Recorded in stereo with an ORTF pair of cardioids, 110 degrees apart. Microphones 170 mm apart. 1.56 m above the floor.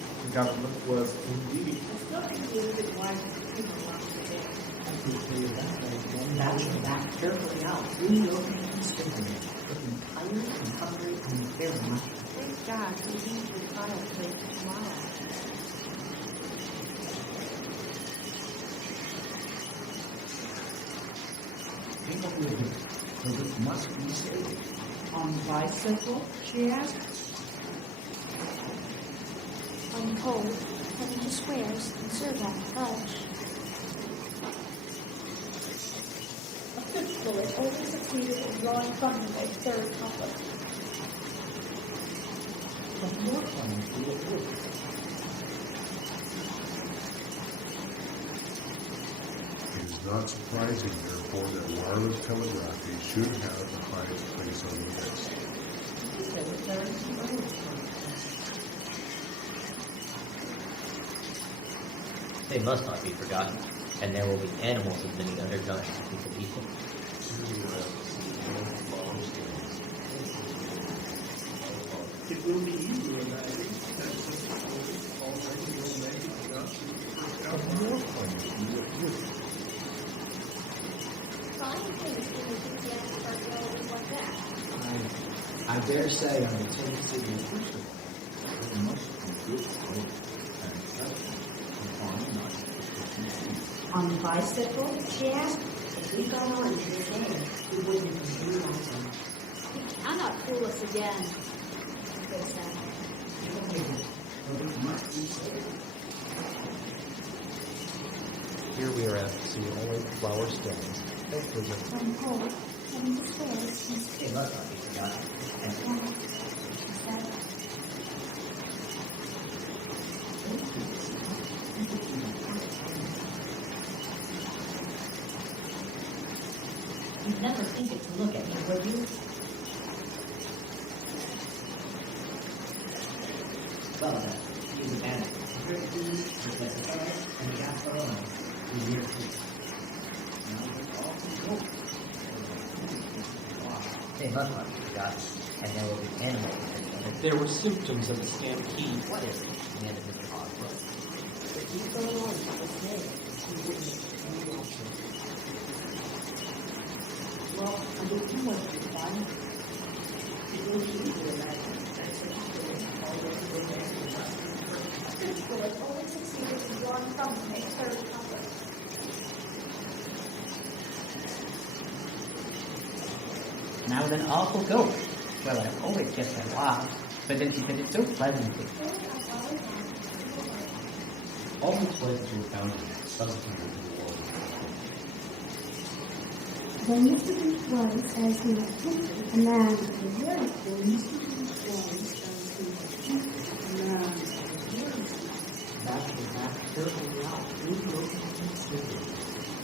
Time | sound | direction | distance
0.2 | a man speaking | 15° right | 1.1 m
1.9 | a woman speaking | 50° right | 1.2 m
4.8 | a man speaking | 55° right | 0.5 m
6.3 | a woman speaking | 50° right | 1.1 m
12.3 | a woman speaking | 10° right | 0.7 m
22.1 | a man speaking | 20° right | 1.1 m
25.1 | a woman speaking | 60° right | 0.8 m
29.9 | a woman speaking | straight ahead | 0.5 m
36.8 | a woman speaking | 25° left | 0.5 m
43.0 | a man speaking | 40° right | 0.6 m
49.7 | a man speaking | 65° left | 0.6 m
56.0 | a woman speaking | 35° right | 1.3 m
62.5 | a man speaking | 5° right | 0.7 m
67.3 | a man speaking | 25° right | 1.2 m
72.3 | a man speaking | 60° right | 1.0 m
77.5 | a man speaking | 70° right | 0.5 m
81.6 | a woman speaking | 10° left | 0.6 m
84.7 | a man speaking | 30° right | 0.7 m
87.5 | a man speaking | 40° right | 0.7 m
93.9 | a woman speaking | 20° right | 1.4 m
96.0 | a woman speaking | 70° right | 1.3 m
99.7 | a woman speaking | 5° right | 0.5 m
103.4 | a man speaking | 70° right | 1.4 m
108.8 | a man speaking | 5° left | 0.5 m
111.9 | a woman speaking | 15° right | 1.0 m
114.2 | a man speaking | 50° right | 0.9 m
115.8 | a woman speaking | 70° right | 1.5 m
120.4 | a man speaking | 45° right | 0.8 m
127.2 | a woman speaking | 35° right | 1.3 m
134.0 | a man speaking | 45° right | 1.0 m
140.4 | a man speaking | 60° right | 0.7 m
144.2 | a man speaking | 20° right | 1.0 m
147.2 | a man speaking | 30° right | 0.7 m
149.1 | a man speaking | 10° left | 0.8 m
151.6 | a woman speaking | 10° left | 0.6 m
157.5 | a woman speaking | 55° right | 1.1 m
160.5 | a man speaking | 70° right | 1.2 m
165.0 | a woman speaking | 65° right | 1.3 m
173.9 | a man speaking | 5° right | 0.9 m
178.8 | a woman speaking | 35° right | 1.3 m
181.6 | a man speaking | 60° right | 1.0 m
186.8 | a woman speaking | 10° right | 0.9 m
190.6 | a woman speaking | 55° right | 1.1 m
195.8 | a woman speaking | 20° right | 0.6 m